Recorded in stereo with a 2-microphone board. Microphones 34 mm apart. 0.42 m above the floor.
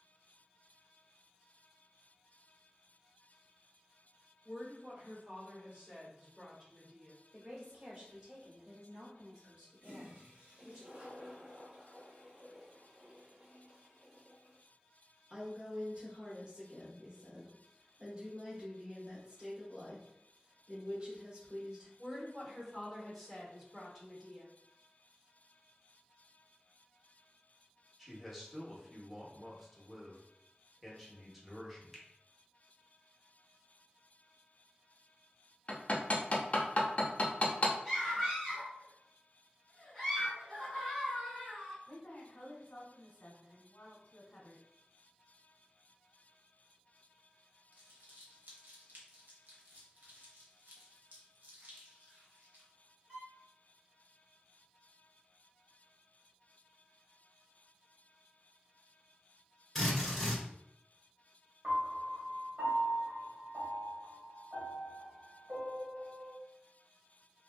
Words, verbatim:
Word of what her father has said is brought to Medea. The greatest care should be taken that it has not been exposed to the air. Which... I will go into harness again, he said, and do my duty in that state of life in which it has pleased. Word of what her father had said is brought to Medea. She has still a few long months to live, and she needs nourishment. Midnight held himself from the center and waddled to a cupboard.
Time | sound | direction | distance
4.5 | a woman speaking | 45° right (ahead or behind) | 1.6 m
7.3 | a woman speaking | 25° right (ahead or behind) | 1.5 m
9.8 | a toilet flushing | 35° right (ahead or behind) | 0.9 m
15.3 | a woman speaking | 25° right (ahead or behind) | 1.0 m
22.0 | a woman speaking | 5° right (ahead or behind) | 0.9 m
28.0 | a man speaking | 5° right (ahead or behind) | 0.8 m
31.9 | a finger snap | 5° right (ahead or behind) | 0.6 m
35.7 | hammering | 45° left (ahead or behind) | 0.5 m
37.9 | a scream | centre (ahead or behind) | 1.8 m
41.9 | a woman speaking | 50° left (ahead or behind) | 1.1 m
47.7 | crumpling | 65° right (ahead or behind) | 0.9 m
53.1 | a violin | 40° right (ahead or behind) | 1.3 m
59.8 | a drill | centre (ahead or behind) | 1.9 m
61.6 | a piano | 55° right (ahead or behind) | 1.5 m